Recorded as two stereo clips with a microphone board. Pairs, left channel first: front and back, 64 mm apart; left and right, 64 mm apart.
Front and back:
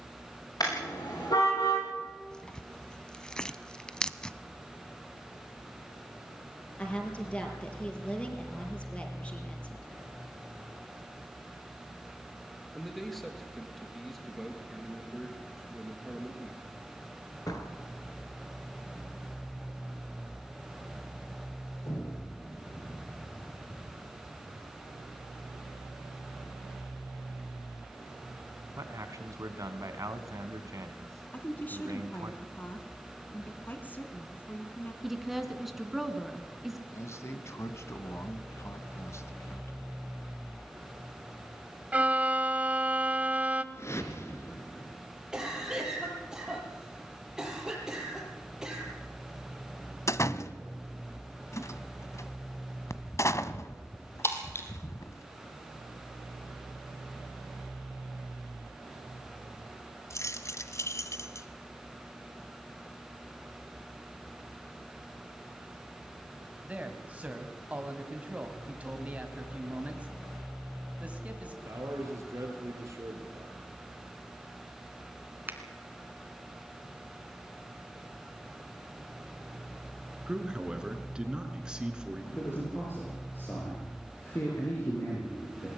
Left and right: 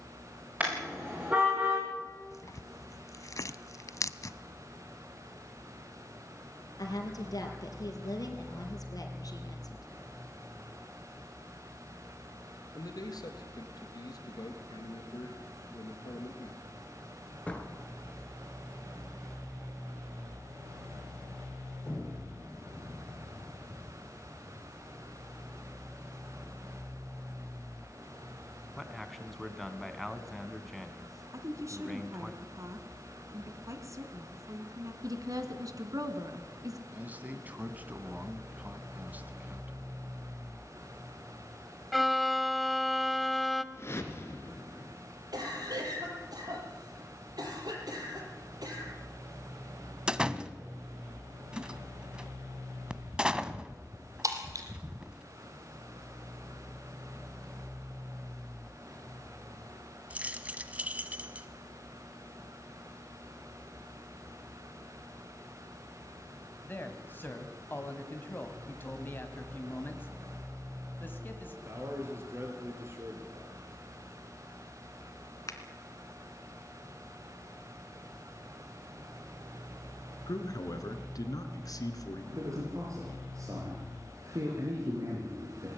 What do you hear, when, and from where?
0.6 s a car horn: 20° right, 10 m
2.3 s tearing paper: 75° left, 0.7 m
6.8 s a woman speaking: 70° left, 5 m
12.7 s a man speaking: 85° left, 4 m
17.5 s a door slam: 20° left, 3.5 m
21.8 s an explosion: 25° left, 8 m
28.8 s a man speaking: straight behind, 2.0 m
31.3 s a woman speaking: 60° right, 2.5 m
35.0 s a woman speaking: 95° right, 2.5 m
36.9 s a man speaking: 30° right, 1.9 m
41.9 s a violin: straight behind, 0.9 m
43.7 s a whoosh: 45° left, 3 m
45.3 s a cough: 100° right, 8 m
50.1 s a door slam: 15° right, 1.0 m
54.2 s breaking glass: 55° right, 3 m
60.1 s keys jangling: 25° right, 1.2 m
66.6 s a man speaking: 125° left, 1.7 m
71.7 s a man speaking: 140° right, 4.5 m
75.5 s a finger snap: 120° left, 2.5 m
80.3 s a man speaking: 100° left, 3 m
82.3 s a man speaking: 55° right, 5.5 m